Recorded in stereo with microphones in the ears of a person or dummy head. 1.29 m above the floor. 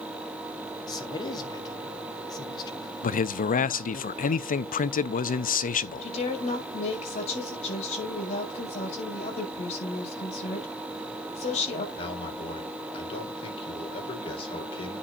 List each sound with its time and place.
0.9 s a man speaking: 25° left (ahead or behind), 2 m
3.0 s a man speaking: 45° left (ahead or behind), 0.5 m
6.0 s a woman speaking: 35° left (ahead or behind), 5 m
11.9 s a man speaking: 30° left (ahead or behind), 4.5 m